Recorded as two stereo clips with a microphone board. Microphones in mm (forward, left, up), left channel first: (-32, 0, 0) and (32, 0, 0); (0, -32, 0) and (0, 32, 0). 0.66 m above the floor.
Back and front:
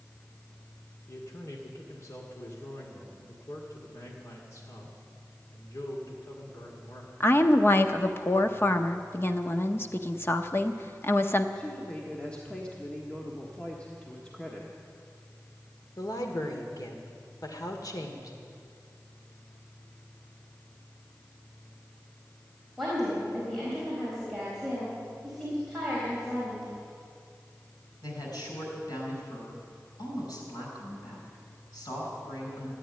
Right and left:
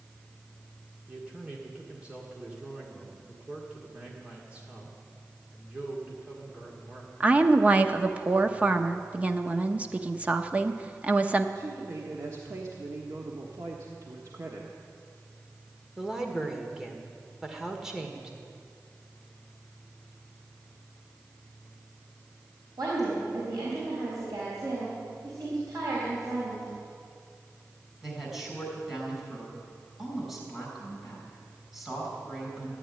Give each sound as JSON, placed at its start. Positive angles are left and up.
{"t": 1.1, "sound": "a man speaking", "azimuth_deg": 160, "distance_m": 2.0}
{"t": 7.2, "sound": "a woman speaking", "azimuth_deg": 150, "distance_m": 0.8}
{"t": 11.6, "sound": "a man speaking", "azimuth_deg": 110, "distance_m": 1.3}
{"t": 16.0, "sound": "a woman speaking", "azimuth_deg": 170, "distance_m": 1.7}
{"t": 22.8, "sound": "a woman speaking", "azimuth_deg": 90, "distance_m": 4.0}
{"t": 28.0, "sound": "a woman speaking", "azimuth_deg": 175, "distance_m": 5.0}